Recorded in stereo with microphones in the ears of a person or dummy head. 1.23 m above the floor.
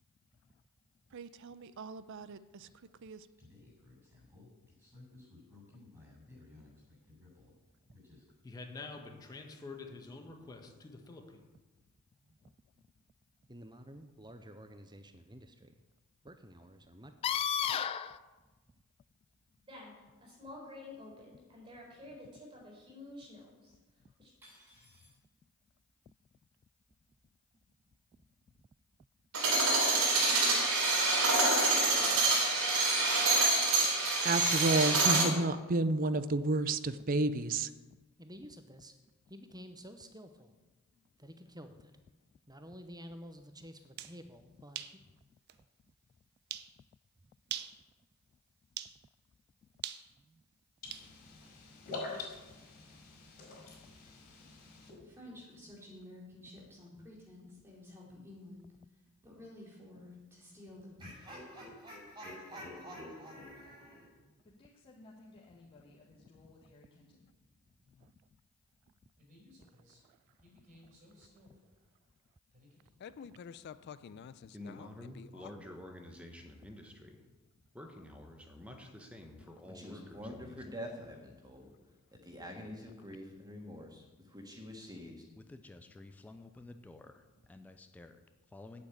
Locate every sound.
1.1 s a woman speaking: 60° right (ahead or behind), 0.6 m
3.4 s a man speaking: 15° right (ahead or behind), 7.5 m
8.4 s a man speaking: 20° left (ahead or behind), 1.5 m
13.5 s a man speaking: 20° right (ahead or behind), 0.5 m
17.2 s a scream: 30° left (ahead or behind), 0.6 m
19.7 s a woman speaking: 30° right (ahead or behind), 4 m
24.4 s cutlery clinking: 15° right (ahead or behind), 7 m
29.3 s hammering: 75° right (ahead or behind), 4.5 m
34.2 s a woman speaking: 45° right (ahead or behind), 0.6 m
38.2 s a man speaking: 20° right (ahead or behind), 0.8 m
44.0 s a finger snap: 50° right (ahead or behind), 0.7 m
50.8 s a pop: 45° left (ahead or behind), 6 m
55.0 s a woman speaking: 15° right (ahead or behind), 4.5 m
61.0 s laughter: 25° right (ahead or behind), 6.5 m
64.4 s a woman speaking: 30° left (ahead or behind), 1.5 m
69.2 s a man speaking: 45° right (ahead or behind), 5 m
73.0 s a man speaking: 55° left (ahead or behind), 0.6 m
74.5 s a man speaking: 10° right (ahead or behind), 1.3 m
79.7 s a man speaking: 20° right (ahead or behind), 1.6 m
85.3 s a man speaking: 5° left (ahead or behind), 0.6 m